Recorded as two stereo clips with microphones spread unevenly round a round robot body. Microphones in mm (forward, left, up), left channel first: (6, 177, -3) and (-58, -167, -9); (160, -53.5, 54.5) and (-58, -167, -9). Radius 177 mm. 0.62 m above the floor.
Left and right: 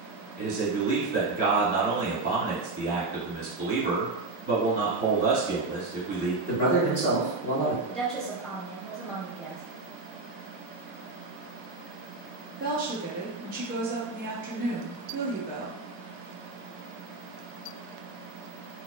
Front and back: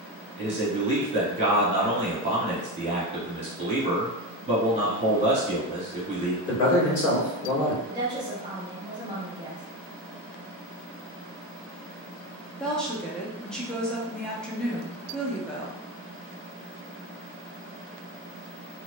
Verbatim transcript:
It is a belief that God not only abominates the act of the misbeliever, but will not hold us guiltless if we lead the brother himself. Duchess of Almain was among the guests. Belle shall get it when she goes up in the afternoon. Will you, Belle?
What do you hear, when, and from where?
0.4 s a man speaking: 135° right, 1.4 m
6.5 s a man speaking: 15° left, 1.8 m
7.9 s a woman speaking: 170° left, 0.7 m
12.6 s a woman speaking: 90° right, 0.7 m